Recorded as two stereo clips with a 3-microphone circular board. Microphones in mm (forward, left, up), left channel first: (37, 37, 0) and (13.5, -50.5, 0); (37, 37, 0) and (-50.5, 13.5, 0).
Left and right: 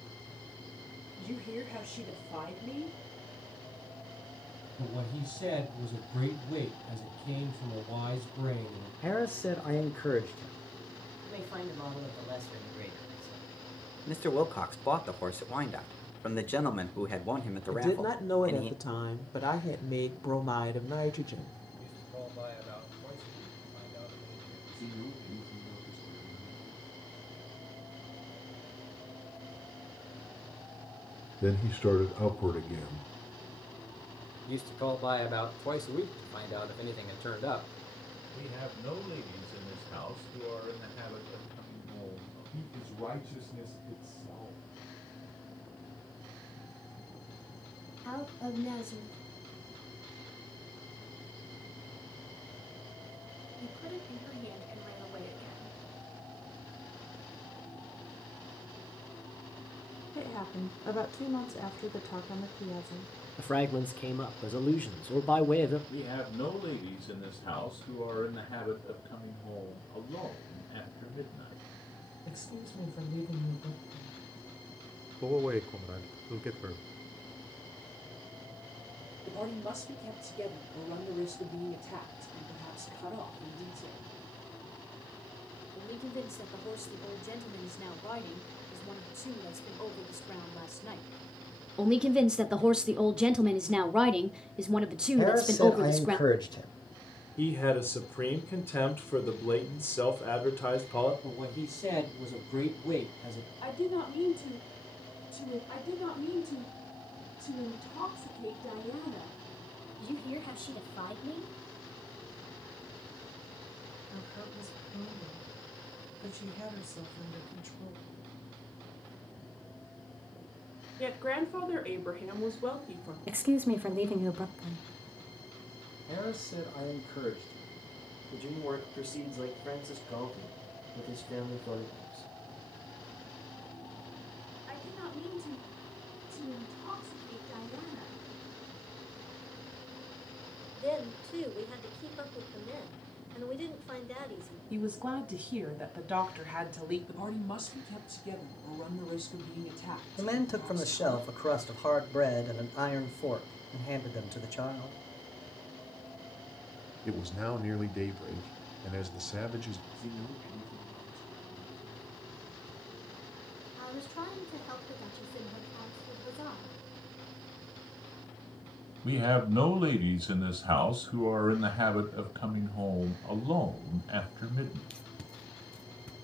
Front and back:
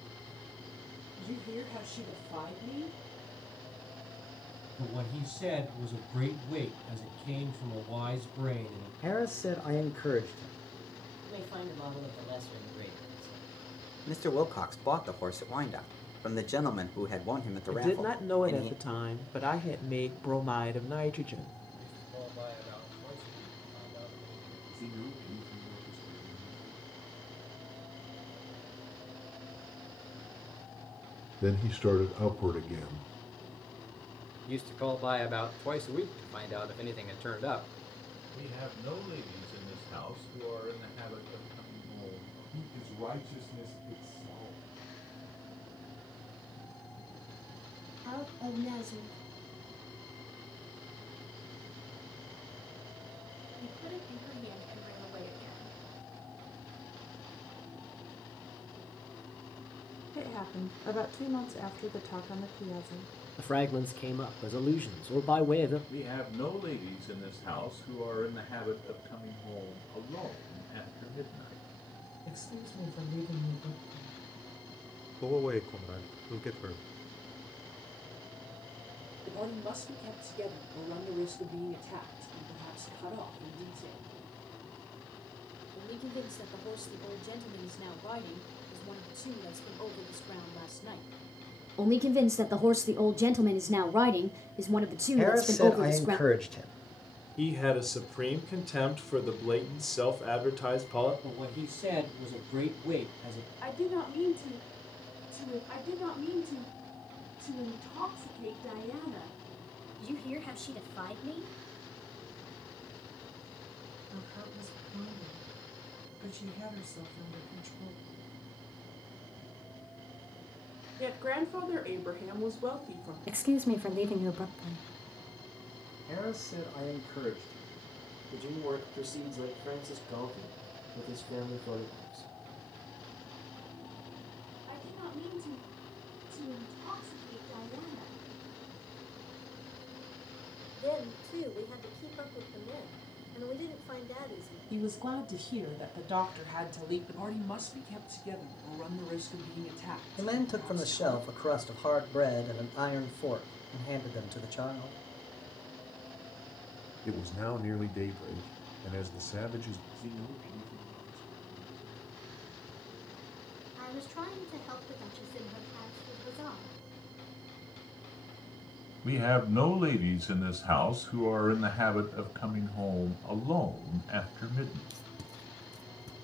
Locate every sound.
1.2 s a woman speaking: 155° left, 7 m
4.8 s a man speaking: 115° left, 5.5 m
9.0 s a man speaking: 35° left, 0.8 m
11.2 s a man speaking: 175° right, 3 m
14.1 s a man speaking: 25° left, 1.0 m
17.7 s a woman speaking: 80° left, 1.0 m
21.8 s a man speaking: 135° left, 8 m
24.7 s a man speaking: 125° left, 5 m
31.4 s a man speaking: 120° left, 1.0 m
34.5 s a man speaking: 90° left, 1.2 m
38.3 s a man speaking: 140° left, 7.5 m
42.5 s a man speaking: 145° left, 3.5 m
48.0 s a woman speaking: 140° left, 2.5 m
53.6 s a woman speaking: 140° left, 6 m
60.1 s a woman speaking: 50° left, 0.9 m
63.4 s a man speaking: 45° left, 0.7 m
65.9 s a man speaking: 65° left, 3 m
72.2 s a woman speaking: 50° left, 3 m
75.2 s a man speaking: 65° right, 0.7 m
79.2 s a woman speaking: 135° left, 7 m
85.8 s a woman speaking: 25° left, 1.7 m
91.8 s a woman speaking: 175° right, 0.8 m
95.2 s a man speaking: 95° left, 1.3 m
97.4 s a man speaking: 95° left, 1.5 m
101.2 s a man speaking: 135° left, 7 m
103.6 s a woman speaking: 80° left, 2.5 m
105.7 s a woman speaking: 120° left, 4 m
110.0 s a woman speaking: 95° left, 2.5 m
114.1 s a woman speaking: 135° left, 6 m
121.0 s a woman speaking: 145° left, 1.5 m
123.3 s a woman speaking: 130° right, 1.0 m
126.1 s a man speaking: 65° left, 3 m
128.3 s a man speaking: 150° left, 6 m
134.7 s a woman speaking: 170° left, 6.5 m
140.8 s a woman speaking: 5° right, 1.7 m
144.7 s a woman speaking: straight behind, 2.5 m
147.1 s a woman speaking: 85° left, 3.5 m
150.2 s a man speaking: 30° left, 1.5 m
157.1 s a man speaking: 20° right, 1.3 m
159.9 s a man speaking: 145° left, 7 m
163.8 s a woman speaking: 110° left, 4 m
169.0 s a man speaking: 120° right, 1.9 m
174.9 s tape being pulled: 150° left, 0.9 m